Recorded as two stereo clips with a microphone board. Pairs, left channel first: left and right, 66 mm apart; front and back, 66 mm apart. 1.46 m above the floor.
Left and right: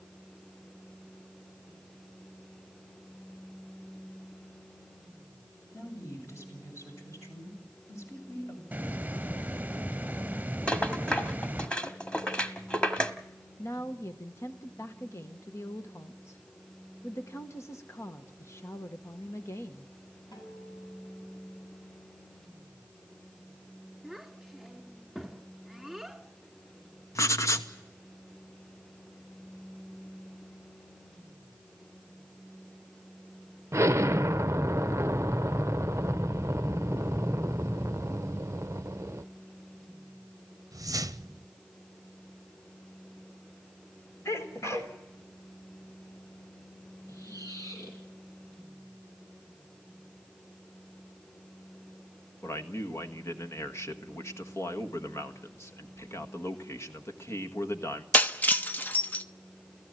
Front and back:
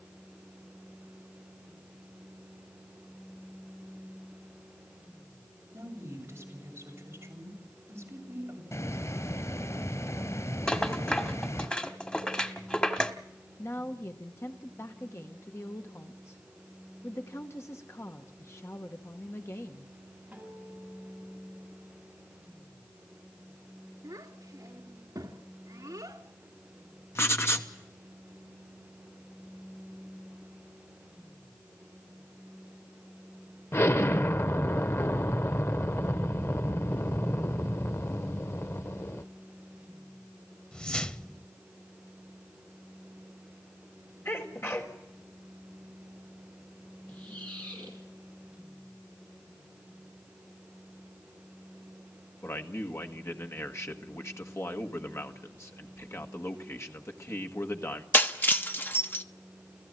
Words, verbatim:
No need to speak of Sir Tristram. And speak me of Now he had been tempted back again to the old haunt, with the Countess's cards be showered upon him again. But I knew I needed an airship in which to fly over the mountains and pick out the location of the cave where the diamond...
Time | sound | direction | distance
5.7 | a woman speaking | 130° left | 7 m
8.7 | a hiss | 25° right | 2.5 m
10.7 | a rattle | 40° left | 1.4 m
13.6 | a woman speaking | 45° left | 1.2 m
20.3 | a guitar | 105° left | 7.5 m
24.0 | a child speaking | straight behind | 2.5 m
27.1 | writing | 50° left | 1.1 m
33.7 | an explosion | 45° right | 0.7 m
40.7 | a whoosh | 75° right | 0.6 m
44.2 | a sneeze | 45° left | 4 m
47.1 | a squeak | 60° left | 6 m
52.4 | a man speaking | 45° left | 1.6 m
58.1 | breaking glass | 40° left | 0.8 m